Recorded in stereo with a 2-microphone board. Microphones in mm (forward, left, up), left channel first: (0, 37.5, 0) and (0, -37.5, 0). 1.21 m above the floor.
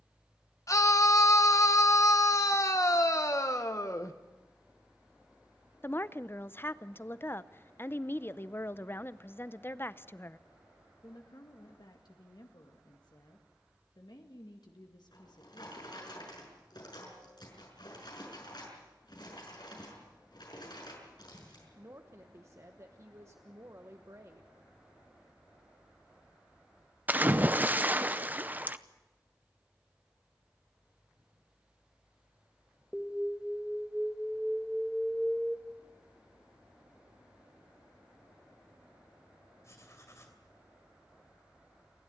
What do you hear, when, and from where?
0.7 s a scream: 45° left (ahead or behind), 1.0 m
5.8 s a woman speaking: 30° left (ahead or behind), 0.6 m
11.0 s a woman speaking: 75° left (ahead or behind), 2.0 m
15.1 s a drawer: 75° left (ahead or behind), 6 m
21.8 s a woman speaking: 40° right (ahead or behind), 1.0 m
27.1 s a splash: 25° right (ahead or behind), 0.7 m
32.9 s an alarm: centre (ahead or behind), 1.9 m
39.6 s writing: 40° left (ahead or behind), 3 m